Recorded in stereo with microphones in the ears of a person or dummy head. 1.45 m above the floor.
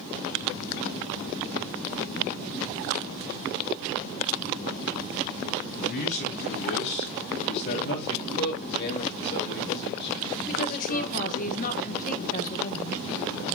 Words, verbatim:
The reason for this is that nothing works in the position. Because the tea party is not complete without a woman.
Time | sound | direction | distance
5.8 | a man speaking | 55° left (ahead or behind) | 5.5 m
8.4 | a man speaking | 55° left (ahead or behind) | 3 m
10.5 | a woman speaking | 45° left (ahead or behind) | 1.8 m